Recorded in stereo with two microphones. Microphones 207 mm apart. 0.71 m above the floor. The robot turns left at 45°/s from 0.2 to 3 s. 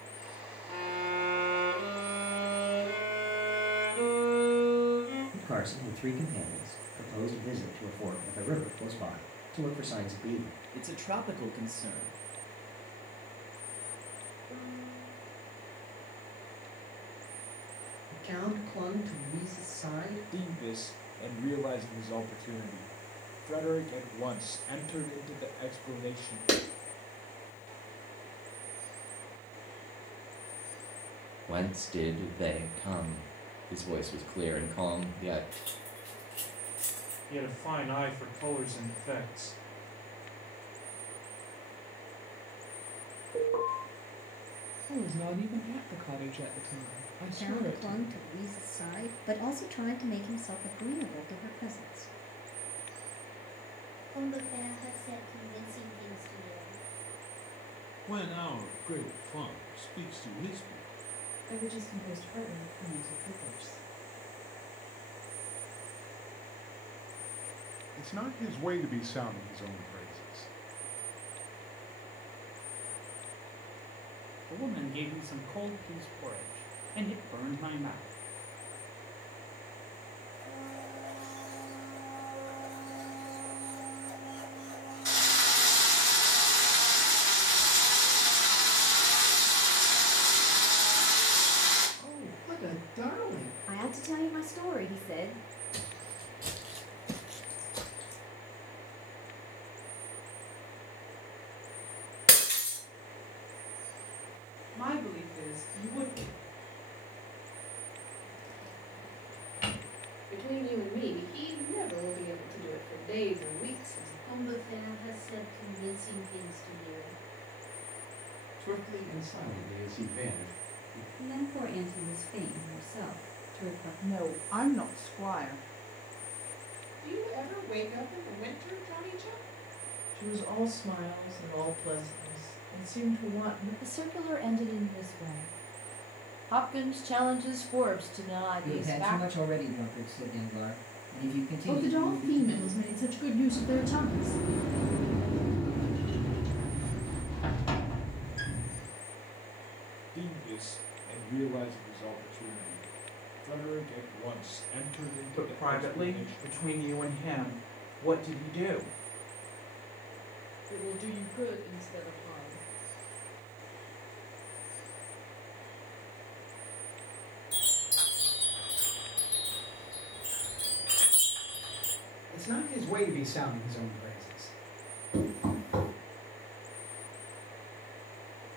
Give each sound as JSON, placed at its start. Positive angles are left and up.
{"t": 0.7, "sound": "a violin", "azimuth_deg": 10, "distance_m": 1.9}
{"t": 5.3, "sound": "a man speaking", "side_deg": -25, "distance_m": 0.9}
{"t": 10.7, "sound": "a man speaking", "side_deg": -45, "distance_m": 0.6}
{"t": 14.5, "sound": "a piano", "side_deg": -45, "distance_m": 2.0}
{"t": 18.1, "sound": "a woman speaking", "side_deg": -55, "distance_m": 1.7}
{"t": 20.3, "sound": "a man speaking", "side_deg": 20, "distance_m": 0.6}
{"t": 26.5, "sound": "a clap", "side_deg": 35, "distance_m": 1.4}
{"t": 31.5, "sound": "a man speaking", "side_deg": -30, "distance_m": 0.7}
{"t": 35.5, "sound": "keys jangling", "side_deg": -50, "distance_m": 2.5}
{"t": 37.3, "sound": "a man speaking", "side_deg": 40, "distance_m": 1.5}
{"t": 43.4, "sound": "an alarm", "side_deg": -30, "distance_m": 1.3}
{"t": 44.9, "sound": "a woman speaking", "side_deg": -30, "distance_m": 0.6}
{"t": 47.2, "sound": "a woman speaking", "side_deg": 45, "distance_m": 0.6}
{"t": 54.1, "sound": "a woman speaking", "side_deg": -30, "distance_m": 1.9}
{"t": 58.1, "sound": "a man speaking", "side_deg": 25, "distance_m": 0.7}
{"t": 61.5, "sound": "a woman speaking", "side_deg": -25, "distance_m": 1.6}
{"t": 68.0, "sound": "a man speaking", "side_deg": 5, "distance_m": 0.6}
{"t": 74.5, "sound": "a man speaking", "side_deg": -30, "distance_m": 0.8}
{"t": 80.3, "sound": "a blender", "side_deg": -70, "distance_m": 2.0}
{"t": 85.0, "sound": "a drill", "side_deg": -75, "distance_m": 2.5}
{"t": 92.0, "sound": "a woman speaking", "side_deg": 40, "distance_m": 1.1}
{"t": 93.7, "sound": "a woman speaking", "side_deg": 15, "distance_m": 0.8}
{"t": 95.7, "sound": "footsteps", "side_deg": -55, "distance_m": 1.4}
{"t": 102.3, "sound": "breaking glass", "side_deg": 50, "distance_m": 1.4}
{"t": 104.8, "sound": "a woman speaking", "side_deg": -5, "distance_m": 1.3}
{"t": 106.2, "sound": "a drawer", "side_deg": 40, "distance_m": 1.3}
{"t": 110.3, "sound": "a woman speaking", "side_deg": 50, "distance_m": 1.9}
{"t": 114.2, "sound": "a woman speaking", "side_deg": 55, "distance_m": 1.8}
{"t": 118.6, "sound": "a man speaking", "side_deg": -65, "distance_m": 1.0}
{"t": 121.2, "sound": "a woman speaking", "side_deg": -45, "distance_m": 1.0}
{"t": 124.0, "sound": "a woman speaking", "side_deg": 5, "distance_m": 0.6}
{"t": 127.0, "sound": "a woman speaking", "side_deg": -60, "distance_m": 1.4}
{"t": 130.2, "sound": "a woman speaking", "side_deg": -65, "distance_m": 1.8}
{"t": 133.8, "sound": "a woman speaking", "side_deg": -30, "distance_m": 0.8}
{"t": 138.6, "sound": "a man speaking", "side_deg": -55, "distance_m": 2.5}
{"t": 141.7, "sound": "a woman speaking", "side_deg": 40, "distance_m": 1.1}
{"t": 143.5, "sound": "a sliding door", "side_deg": 25, "distance_m": 1.1}
{"t": 150.2, "sound": "a man speaking", "side_deg": 30, "distance_m": 0.9}
{"t": 155.4, "sound": "a woman speaking", "side_deg": 55, "distance_m": 1.8}
{"t": 160.7, "sound": "a woman speaking", "side_deg": 35, "distance_m": 0.8}
{"t": 167.5, "sound": "a chime", "side_deg": -55, "distance_m": 2.5}
{"t": 172.3, "sound": "a man speaking", "side_deg": 40, "distance_m": 1.6}
{"t": 175.1, "sound": "knocking", "side_deg": -75, "distance_m": 2.5}